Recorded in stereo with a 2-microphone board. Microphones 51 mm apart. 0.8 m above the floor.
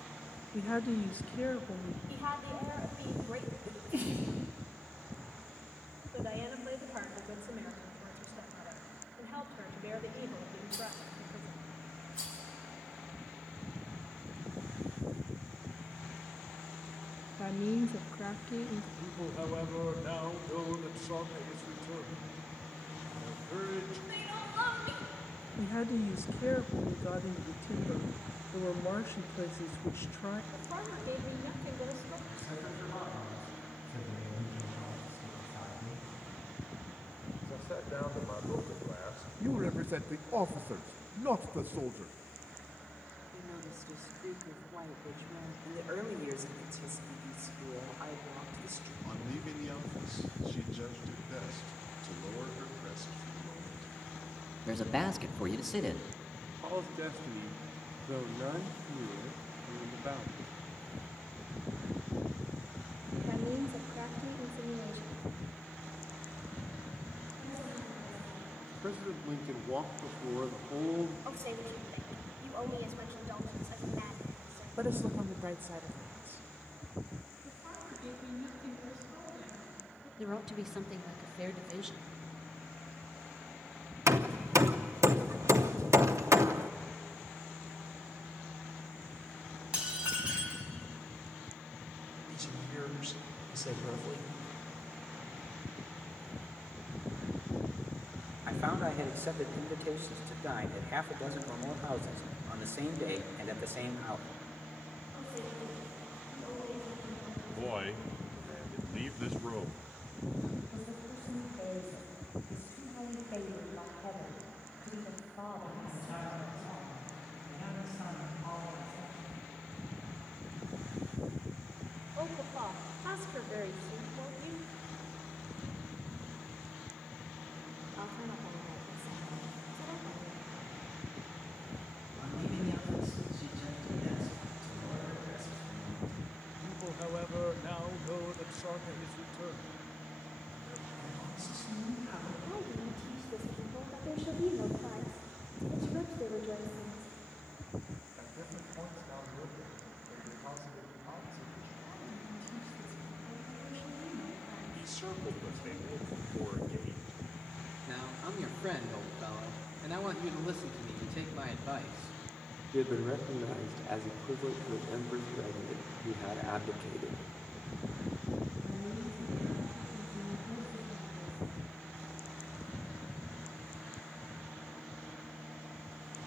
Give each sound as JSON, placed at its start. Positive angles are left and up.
{"t": 0.5, "sound": "a woman speaking", "side_deg": 30, "distance_m": 0.7}
{"t": 2.1, "sound": "a woman speaking", "side_deg": -40, "distance_m": 3.5}
{"t": 3.6, "sound": "a sneeze", "side_deg": -40, "distance_m": 2.0}
{"t": 6.1, "sound": "a woman speaking", "side_deg": -45, "distance_m": 3.0}
{"t": 10.7, "sound": "a rattle", "side_deg": 20, "distance_m": 6.0}
{"t": 17.4, "sound": "a woman speaking", "side_deg": 35, "distance_m": 0.5}
{"t": 19.0, "sound": "a man speaking", "side_deg": 0, "distance_m": 2.5}
{"t": 24.1, "sound": "crying", "side_deg": -40, "distance_m": 3.0}
{"t": 25.6, "sound": "a woman speaking", "side_deg": 60, "distance_m": 0.7}
{"t": 30.5, "sound": "a woman speaking", "side_deg": -65, "distance_m": 3.5}
{"t": 32.3, "sound": "a man speaking", "side_deg": 35, "distance_m": 5.5}
{"t": 37.4, "sound": "a man speaking", "side_deg": 35, "distance_m": 3.0}
{"t": 39.4, "sound": "a man speaking", "side_deg": -40, "distance_m": 0.6}
{"t": 43.3, "sound": "a woman speaking", "side_deg": -70, "distance_m": 1.5}
{"t": 45.6, "sound": "a woman speaking", "side_deg": -55, "distance_m": 2.5}
{"t": 49.0, "sound": "a man speaking", "side_deg": 10, "distance_m": 1.9}
{"t": 54.7, "sound": "a man speaking", "side_deg": -5, "distance_m": 1.0}
{"t": 56.6, "sound": "a man speaking", "side_deg": -70, "distance_m": 1.1}
{"t": 63.3, "sound": "a woman speaking", "side_deg": -60, "distance_m": 1.9}
{"t": 67.4, "sound": "a woman speaking", "side_deg": -55, "distance_m": 9.0}
{"t": 68.8, "sound": "a man speaking", "side_deg": -30, "distance_m": 1.1}
{"t": 71.2, "sound": "a woman speaking", "side_deg": -65, "distance_m": 2.5}
{"t": 74.8, "sound": "a woman speaking", "side_deg": -40, "distance_m": 1.0}
{"t": 77.4, "sound": "a woman speaking", "side_deg": 0, "distance_m": 8.5}
{"t": 80.2, "sound": "a woman speaking", "side_deg": -5, "distance_m": 1.1}
{"t": 84.1, "sound": "hammering", "side_deg": -80, "distance_m": 0.7}
{"t": 89.7, "sound": "dishes clattering", "side_deg": -20, "distance_m": 3.0}
{"t": 92.3, "sound": "a woman speaking", "side_deg": 15, "distance_m": 2.5}
{"t": 98.5, "sound": "a man speaking", "side_deg": -50, "distance_m": 2.0}
{"t": 105.1, "sound": "a woman speaking", "side_deg": 20, "distance_m": 8.5}
{"t": 107.6, "sound": "a man speaking", "side_deg": -5, "distance_m": 0.6}
{"t": 110.6, "sound": "a woman speaking", "side_deg": 40, "distance_m": 3.0}
{"t": 115.6, "sound": "a man speaking", "side_deg": 5, "distance_m": 6.5}
{"t": 122.2, "sound": "a woman speaking", "side_deg": -60, "distance_m": 1.8}
{"t": 128.0, "sound": "a woman speaking", "side_deg": -70, "distance_m": 2.5}
{"t": 132.2, "sound": "a man speaking", "side_deg": -10, "distance_m": 7.0}
{"t": 136.6, "sound": "a man speaking", "side_deg": -10, "distance_m": 0.7}
{"t": 141.0, "sound": "a man speaking", "side_deg": 15, "distance_m": 6.5}
{"t": 142.4, "sound": "a woman speaking", "side_deg": 0, "distance_m": 2.0}
{"t": 148.2, "sound": "a man speaking", "side_deg": -45, "distance_m": 4.5}
{"t": 151.8, "sound": "a woman speaking", "side_deg": 30, "distance_m": 5.0}
{"t": 154.8, "sound": "a man speaking", "side_deg": 0, "distance_m": 2.5}
{"t": 157.9, "sound": "a man speaking", "side_deg": -20, "distance_m": 2.0}
{"t": 162.7, "sound": "a man speaking", "side_deg": -5, "distance_m": 1.6}
{"t": 168.6, "sound": "a woman speaking", "side_deg": -20, "distance_m": 10.0}
{"t": 170.5, "sound": "a woman speaking", "side_deg": 35, "distance_m": 7.0}